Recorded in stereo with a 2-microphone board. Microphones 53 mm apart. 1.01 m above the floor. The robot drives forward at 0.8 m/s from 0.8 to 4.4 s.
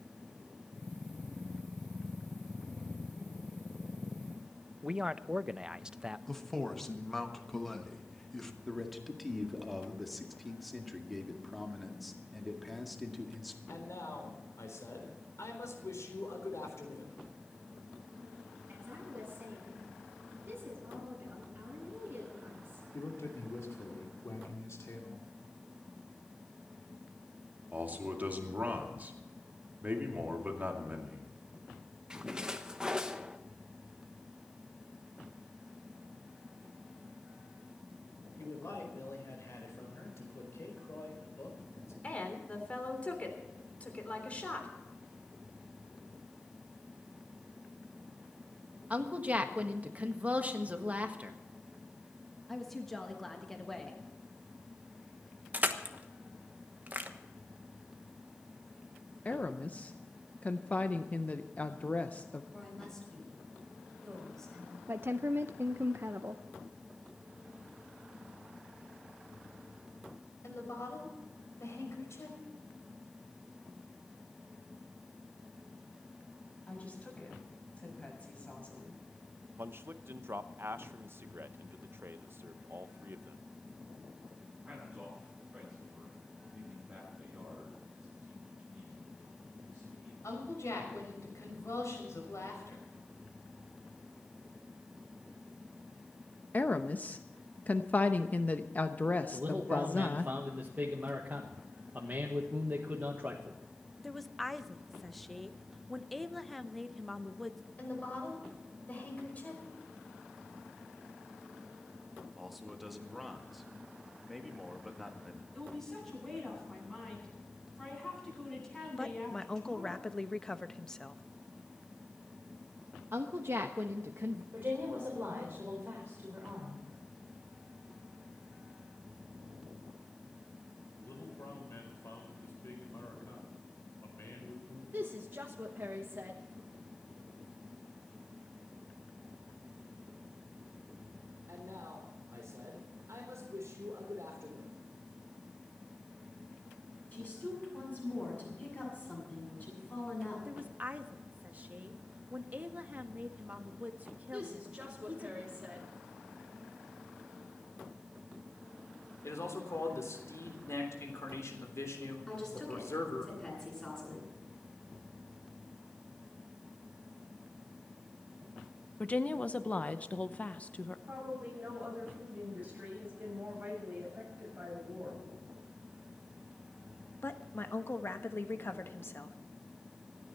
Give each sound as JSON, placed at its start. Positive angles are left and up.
{"t": 4.8, "sound": "a man speaking", "side_deg": -15, "distance_m": 0.5}
{"t": 6.3, "sound": "a man speaking", "side_deg": 10, "distance_m": 1.4}
{"t": 8.7, "sound": "a man speaking", "side_deg": 0, "distance_m": 2.0}
{"t": 13.7, "sound": "a man speaking", "side_deg": 80, "distance_m": 4.0}
{"t": 18.7, "sound": "a woman speaking", "side_deg": -35, "distance_m": 9.5}
{"t": 22.9, "sound": "a man speaking", "side_deg": 70, "distance_m": 2.0}
{"t": 27.7, "sound": "a man speaking", "side_deg": -35, "distance_m": 2.5}
{"t": 32.1, "sound": "a splash", "side_deg": -15, "distance_m": 0.9}
{"t": 38.4, "sound": "a man speaking", "side_deg": 65, "distance_m": 4.5}
{"t": 42.0, "sound": "a woman speaking", "side_deg": 30, "distance_m": 3.5}
{"t": 48.9, "sound": "a woman speaking", "side_deg": -30, "distance_m": 1.5}
{"t": 52.5, "sound": "a woman speaking", "side_deg": 5, "distance_m": 1.4}
{"t": 55.5, "sound": "crushing", "side_deg": -35, "distance_m": 1.1}
{"t": 59.2, "sound": "a woman speaking", "side_deg": 30, "distance_m": 0.7}
{"t": 62.5, "sound": "a woman speaking", "side_deg": 10, "distance_m": 6.5}
{"t": 64.9, "sound": "a woman speaking", "side_deg": -50, "distance_m": 0.5}
{"t": 70.4, "sound": "a woman speaking", "side_deg": 70, "distance_m": 4.5}
{"t": 76.7, "sound": "a woman speaking", "side_deg": 25, "distance_m": 6.5}
{"t": 79.6, "sound": "a man speaking", "side_deg": -50, "distance_m": 0.8}
{"t": 84.7, "sound": "a man speaking", "side_deg": -15, "distance_m": 8.0}
{"t": 90.2, "sound": "a woman speaking", "side_deg": 85, "distance_m": 6.0}
{"t": 96.5, "sound": "a woman speaking", "side_deg": 35, "distance_m": 0.7}
{"t": 99.3, "sound": "a man speaking", "side_deg": -40, "distance_m": 1.3}
{"t": 104.0, "sound": "a woman speaking", "side_deg": 0, "distance_m": 0.8}
{"t": 107.8, "sound": "a woman speaking", "side_deg": 30, "distance_m": 5.0}
{"t": 112.4, "sound": "a man speaking", "side_deg": -5, "distance_m": 1.9}
{"t": 115.5, "sound": "a woman speaking", "side_deg": 5, "distance_m": 9.0}
{"t": 119.0, "sound": "a woman speaking", "side_deg": 15, "distance_m": 0.7}
{"t": 123.1, "sound": "a woman speaking", "side_deg": -55, "distance_m": 0.9}
{"t": 124.5, "sound": "a woman speaking", "side_deg": -40, "distance_m": 4.0}
{"t": 130.9, "sound": "a man speaking", "side_deg": 65, "distance_m": 5.5}
{"t": 134.9, "sound": "a woman speaking", "side_deg": -45, "distance_m": 1.1}
{"t": 141.5, "sound": "a man speaking", "side_deg": -75, "distance_m": 3.5}
{"t": 147.1, "sound": "a woman speaking", "side_deg": 40, "distance_m": 8.0}
{"t": 150.4, "sound": "a woman speaking", "side_deg": -35, "distance_m": 1.3}
{"t": 154.3, "sound": "a woman speaking", "side_deg": -15, "distance_m": 2.5}
{"t": 159.2, "sound": "a man speaking", "side_deg": 80, "distance_m": 3.5}
{"t": 162.3, "sound": "a woman speaking", "side_deg": 20, "distance_m": 9.5}
{"t": 169.0, "sound": "a woman speaking", "side_deg": 30, "distance_m": 0.7}
{"t": 171.1, "sound": "a woman speaking", "side_deg": -30, "distance_m": 7.5}
{"t": 177.2, "sound": "a woman speaking", "side_deg": 55, "distance_m": 1.2}